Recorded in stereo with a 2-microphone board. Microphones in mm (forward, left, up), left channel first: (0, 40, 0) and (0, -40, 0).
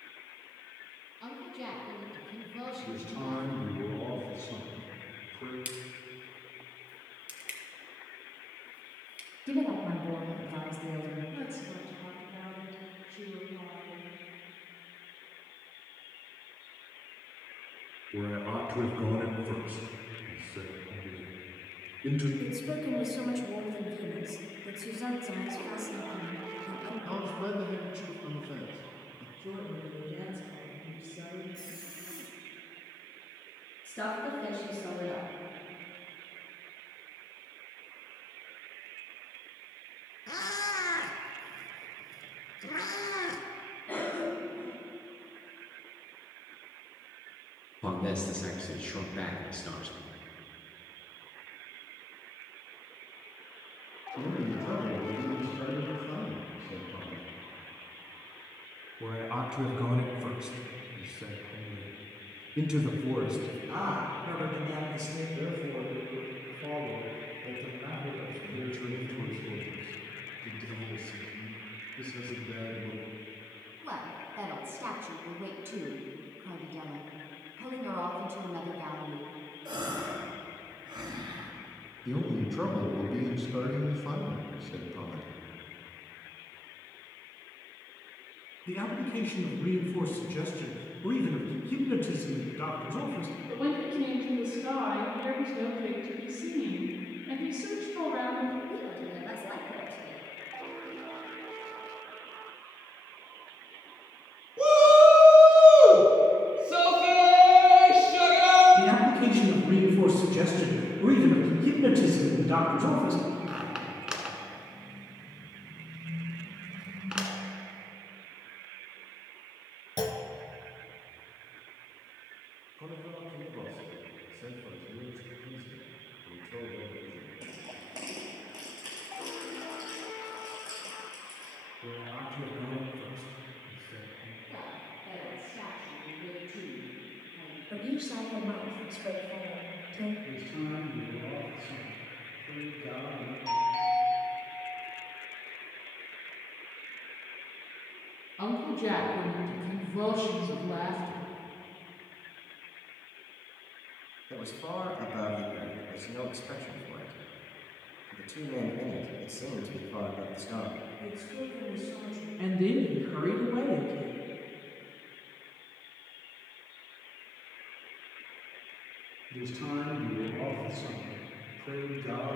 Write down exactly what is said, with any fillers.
Uncle Jack wanted to converse. There's time we were off with something. Pray. Give it up, my boy, advised the elder. Let's not talk about it, she replied. Where I ought to have gone at first, he said humbly. Into He'd spoken with so much warmth and vehemence that Suzanne's eyes fastened upon him. I'll spread the handkerchief on the fence. Jordan in the dance hall, you say. Stop the fish and sew it up. Upon this, the sexton shrunk back in astonishment. Where I ought to have gone at first, he said humbly. Into the forest. Ah, never been down the snake, therefore follow at the matter of their journey towards wilderness. The devil said, this has a bad look. Well, that old statue will wait too, cried Adela, pulling her off into another gallery. The only trouble will be in starting the fire, said Polly. The application of reinforced suggestion, or even of hypnotism in the doctor's office. But when he came to the sky, there was no pig to be seen, and he searched all around. We don't do that, that's like that today. Woo! Selfish! Shut up! The application of reinforced suggestion, or even of hypnotism in the doctor's office. But each side of the mouth was straightforward. Take this time we were off some free God. Uncle Jack went into convulsions of laughter. It was far above the earth. There was no expression for it. For the two men in it, it seemed to be far above the sky. It spoke with so much. And then he hurried away again. It is time we were off with something. Pray God.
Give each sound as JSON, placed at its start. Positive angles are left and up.
{"t": 1.2, "sound": "a woman speaking", "side_deg": 0, "distance_m": 3.5}
{"t": 2.8, "sound": "a man speaking", "side_deg": 30, "distance_m": 2.5}
{"t": 5.7, "sound": "a crack", "side_deg": -15, "distance_m": 1.0}
{"t": 9.5, "sound": "a woman speaking", "side_deg": -25, "distance_m": 1.8}
{"t": 11.3, "sound": "a woman speaking", "side_deg": 35, "distance_m": 3.0}
{"t": 18.1, "sound": "a man speaking", "side_deg": -20, "distance_m": 1.6}
{"t": 22.4, "sound": "a woman speaking", "side_deg": -5, "distance_m": 1.4}
{"t": 27.1, "sound": "a man speaking", "side_deg": -10, "distance_m": 1.3}
{"t": 29.4, "sound": "a woman speaking", "side_deg": -25, "distance_m": 3.0}
{"t": 31.5, "sound": "a zipper", "side_deg": 55, "distance_m": 1.6}
{"t": 33.9, "sound": "a woman speaking", "side_deg": 20, "distance_m": 2.5}
{"t": 40.3, "sound": "a cat meowing", "side_deg": 55, "distance_m": 0.6}
{"t": 43.9, "sound": "a cough", "side_deg": 25, "distance_m": 1.1}
{"t": 47.8, "sound": "a man speaking", "side_deg": 15, "distance_m": 1.6}
{"t": 54.2, "sound": "a man speaking", "side_deg": 40, "distance_m": 1.3}
{"t": 59.0, "sound": "a man speaking", "side_deg": -10, "distance_m": 1.3}
{"t": 63.7, "sound": "a man speaking", "side_deg": -35, "distance_m": 2.5}
{"t": 65.3, "sound": "a man speaking", "side_deg": -55, "distance_m": 2.0}
{"t": 68.4, "sound": "a man speaking", "side_deg": 15, "distance_m": 1.1}
{"t": 73.8, "sound": "a woman speaking", "side_deg": -30, "distance_m": 1.4}
{"t": 79.7, "sound": "a gasp", "side_deg": -65, "distance_m": 1.5}
{"t": 82.0, "sound": "a man speaking", "side_deg": 0, "distance_m": 1.3}
{"t": 88.7, "sound": "a man speaking", "side_deg": 25, "distance_m": 1.5}
{"t": 93.5, "sound": "a woman speaking", "side_deg": -15, "distance_m": 2.0}
{"t": 98.7, "sound": "a woman speaking", "side_deg": 25, "distance_m": 2.5}
{"t": 104.6, "sound": "a shout", "side_deg": -15, "distance_m": 1.1}
{"t": 108.8, "sound": "a man speaking", "side_deg": -40, "distance_m": 3.0}
{"t": 113.5, "sound": "a squeak", "side_deg": -10, "distance_m": 1.0}
{"t": 120.0, "sound": "a clunk", "side_deg": 65, "distance_m": 0.8}
{"t": 122.8, "sound": "a man speaking", "side_deg": -35, "distance_m": 1.5}
{"t": 127.4, "sound": "crushing", "side_deg": -55, "distance_m": 2.5}
{"t": 131.8, "sound": "a man speaking", "side_deg": -50, "distance_m": 2.5}
{"t": 134.5, "sound": "a woman speaking", "side_deg": 30, "distance_m": 2.5}
{"t": 137.7, "sound": "a woman speaking", "side_deg": -15, "distance_m": 2.0}
{"t": 140.2, "sound": "a man speaking", "side_deg": 50, "distance_m": 2.5}
{"t": 143.5, "sound": "a doorbell", "side_deg": 45, "distance_m": 3.0}
{"t": 148.4, "sound": "a woman speaking", "side_deg": 35, "distance_m": 2.5}
{"t": 154.3, "sound": "a man speaking", "side_deg": 35, "distance_m": 1.2}
{"t": 161.0, "sound": "a woman speaking", "side_deg": 0, "distance_m": 1.8}
{"t": 162.4, "sound": "a woman speaking", "side_deg": -15, "distance_m": 1.2}
{"t": 169.3, "sound": "a man speaking", "side_deg": -45, "distance_m": 3.0}